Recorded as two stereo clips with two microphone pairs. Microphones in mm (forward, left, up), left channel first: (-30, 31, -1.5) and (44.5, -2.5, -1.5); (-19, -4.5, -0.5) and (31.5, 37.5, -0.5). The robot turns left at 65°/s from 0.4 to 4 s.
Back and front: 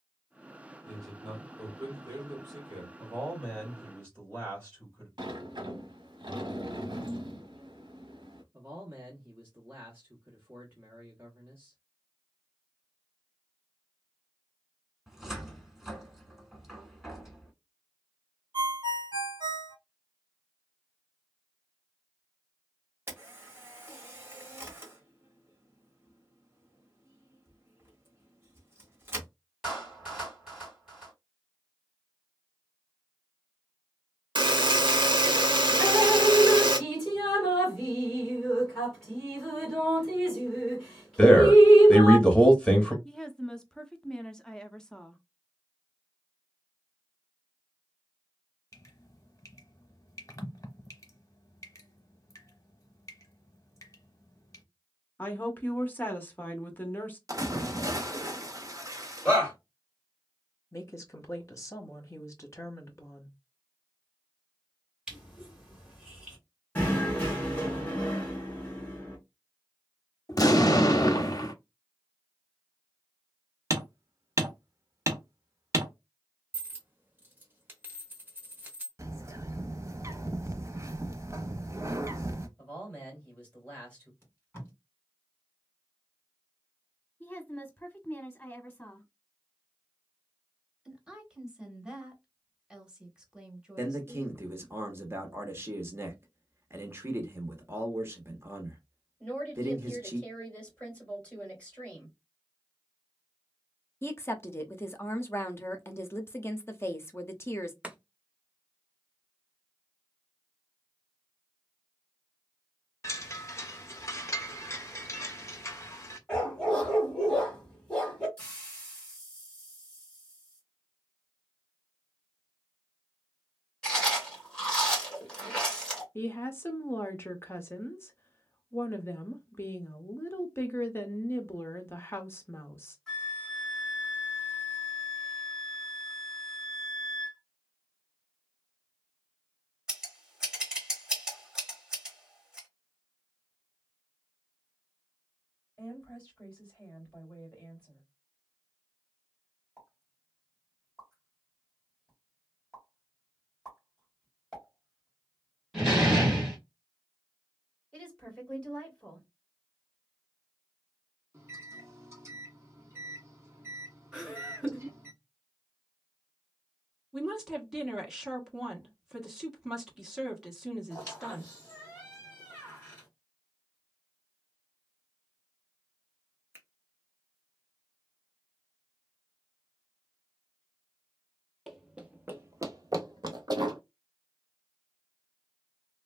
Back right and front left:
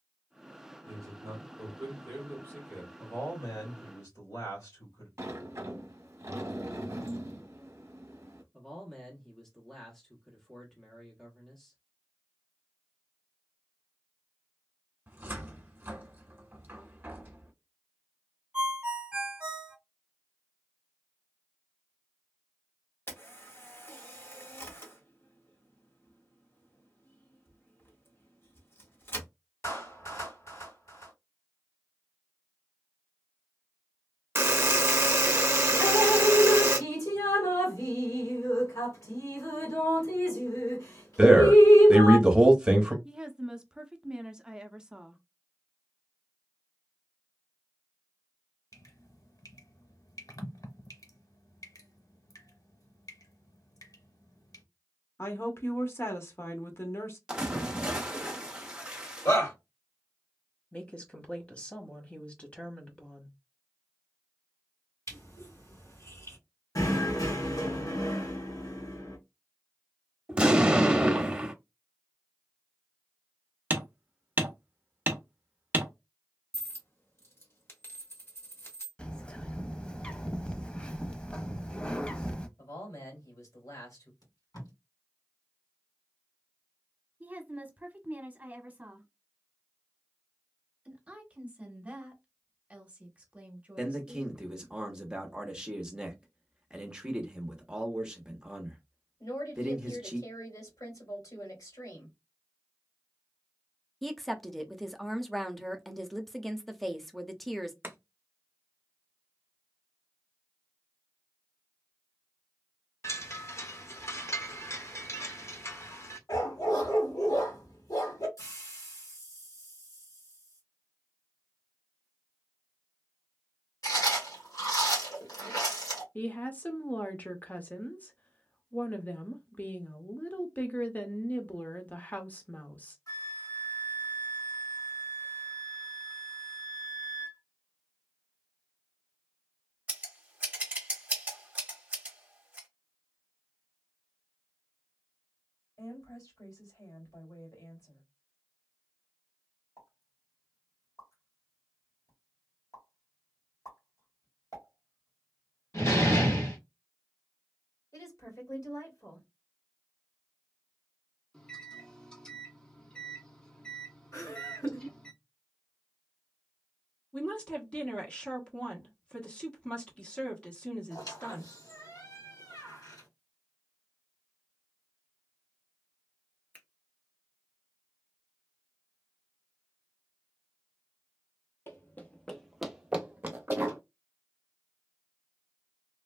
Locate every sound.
0.9 s a man speaking: 80° left, 2 m; by 2.9 s 50° right, 2 m
3.0 s a man speaking: 70° right, 2 m; by 5.1 s 135° right, 2 m
5.2 s a sliding door: straight ahead, 0.9 m
8.5 s a man speaking: 60° right, 1.2 m
15.1 s a cupboard door: 60° left, 1.2 m
18.5 s a ringtone: 35° right, 1.2 m
23.1 s a camera shutter: 85° right, 1.1 m
29.6 s a clap: 105° right, 2 m
34.4 s a buzzer: 10° right, 0.8 m
35.8 s dripping: 120° right, 2 m
41.2 s a man speaking: 95° left, 1.1 m
43.0 s a woman speaking: 85° left, 0.5 m
48.7 s dripping: 160° right, 0.8 m
55.2 s a woman speaking: 150° right, 0.8 m
57.3 s a splash: 25° right, 0.9 m
59.2 s a shout: 130° right, 2 m
60.7 s a woman speaking: 160° left, 0.9 m
65.1 s crushing: 105° right, 2.5 m
66.8 s knocking: 135° right, 1.6 m
70.3 s an explosion: 110° left, 0.6 m
73.7 s hammering: straight ahead, 0.7 m
76.5 s a dropped coin: 90° right, 0.9 m
79.0 s a bird: 70° right, 0.6 m
82.6 s a man speaking: 130° right, 2 m
84.2 s tape being pulled: 140° right, 2.5 m
87.2 s a woman speaking: 85° left, 1.1 m
90.8 s a woman speaking: 35° left, 1.1 m
93.8 s a man speaking: 20° right, 0.9 m
99.2 s a woman speaking: 130° right, 2 m
104.0 s a woman speaking: 130° left, 0.6 m
107.8 s chopping: 40° left, 0.7 m
113.0 s a chime: 165° right, 0.6 m
116.3 s a dog barking: 125° right, 1.4 m
118.4 s a hiss: 130° right, 2.0 m
123.8 s chewing: 125° right, 1.7 m
126.2 s a woman speaking: straight behind, 0.6 m
133.1 s a flute: 120° right, 1.8 m
139.9 s scissors: 40° left, 1.1 m
145.8 s a woman speaking: 130° right, 2.5 m
149.8 s a pop: 125° right, 2.5 m
155.7 s a door slam: 110° right, 1.9 m
157.9 s a woman speaking: 130° right, 1.8 m
161.3 s a microwave: 65° right, 1.1 m
164.1 s laughter: 105° right, 2.5 m
167.1 s a woman speaking: 95° right, 0.9 m
170.9 s a squeak: 140° right, 2 m
176.5 s a finger snap: 80° right, 0.8 m
181.7 s running footsteps: 115° right, 0.8 m; by 183.8 s 5° right, 1.2 m